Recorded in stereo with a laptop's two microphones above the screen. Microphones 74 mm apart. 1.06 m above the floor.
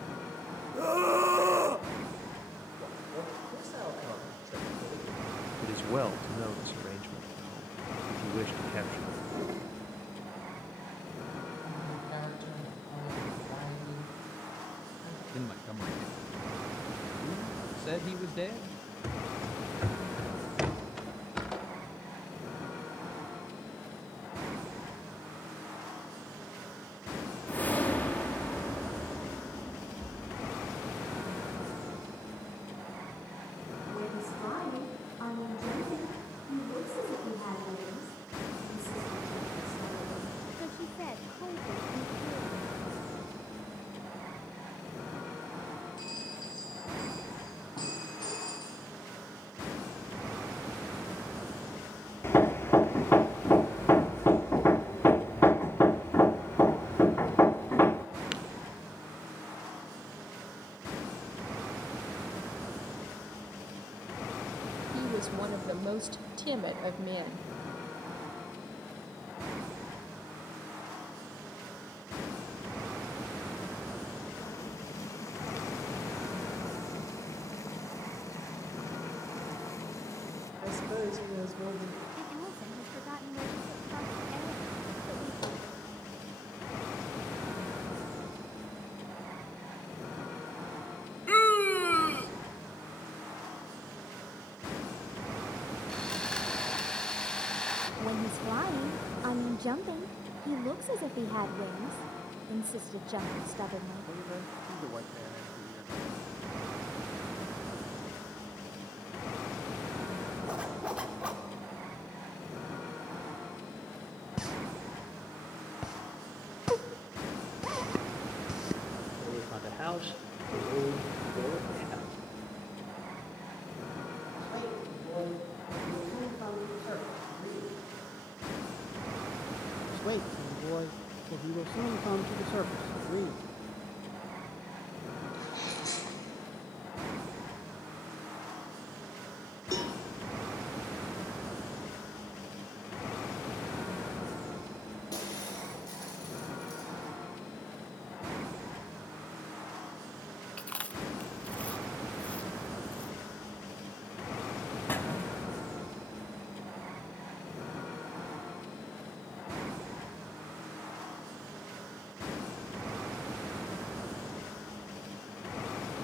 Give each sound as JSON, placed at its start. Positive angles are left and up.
{"t": 0.7, "sound": "a scream", "side_deg": -40, "distance_m": 0.7}
{"t": 2.8, "sound": "a man speaking", "side_deg": -50, "distance_m": 5.0}
{"t": 5.6, "sound": "a man speaking", "side_deg": -25, "distance_m": 0.6}
{"t": 9.2, "sound": "a drawer", "side_deg": -50, "distance_m": 1.5}
{"t": 11.6, "sound": "a woman speaking", "side_deg": 80, "distance_m": 6.5}
{"t": 15.3, "sound": "a man speaking", "side_deg": 5, "distance_m": 0.8}
{"t": 19.0, "sound": "running footsteps", "side_deg": -45, "distance_m": 1.7}
{"t": 20.6, "sound": "a door slam", "side_deg": -25, "distance_m": 2.5}
{"t": 27.5, "sound": "a whoosh", "side_deg": 25, "distance_m": 2.5}
{"t": 33.9, "sound": "a woman speaking", "side_deg": 50, "distance_m": 9.5}
{"t": 40.6, "sound": "a woman speaking", "side_deg": 30, "distance_m": 0.5}
{"t": 46.0, "sound": "a bell", "side_deg": 85, "distance_m": 8.0}
{"t": 52.2, "sound": "hammering", "side_deg": 30, "distance_m": 0.7}
{"t": 58.3, "sound": "tapping", "side_deg": -15, "distance_m": 1.3}
{"t": 64.9, "sound": "a woman speaking", "side_deg": -85, "distance_m": 1.1}
{"t": 74.4, "sound": "boiling", "side_deg": 45, "distance_m": 0.7}
{"t": 80.6, "sound": "a woman speaking", "side_deg": -45, "distance_m": 4.0}
{"t": 82.2, "sound": "a woman speaking", "side_deg": -15, "distance_m": 0.8}
{"t": 85.4, "sound": "a microwave", "side_deg": 75, "distance_m": 3.5}
{"t": 91.3, "sound": "a scream", "side_deg": 25, "distance_m": 1.3}
{"t": 95.9, "sound": "sawing", "side_deg": 10, "distance_m": 1.6}
{"t": 98.0, "sound": "a woman speaking", "side_deg": -70, "distance_m": 0.9}
{"t": 104.1, "sound": "a man speaking", "side_deg": -30, "distance_m": 1.7}
{"t": 110.5, "sound": "a zipper", "side_deg": -15, "distance_m": 3.0}
{"t": 114.4, "sound": "a pop", "side_deg": -10, "distance_m": 0.7}
{"t": 119.2, "sound": "a man speaking", "side_deg": -15, "distance_m": 3.0}
{"t": 124.3, "sound": "a man speaking", "side_deg": 50, "distance_m": 7.0}
{"t": 129.8, "sound": "a man speaking", "side_deg": 75, "distance_m": 0.6}
{"t": 135.3, "sound": "a sneeze", "side_deg": 55, "distance_m": 9.0}
{"t": 139.7, "sound": "a cowbell", "side_deg": -55, "distance_m": 3.5}
{"t": 145.1, "sound": "breaking glass", "side_deg": 60, "distance_m": 10.0}
{"t": 150.6, "sound": "chewing", "side_deg": 20, "distance_m": 0.5}
{"t": 154.9, "sound": "a squeak", "side_deg": 30, "distance_m": 1.0}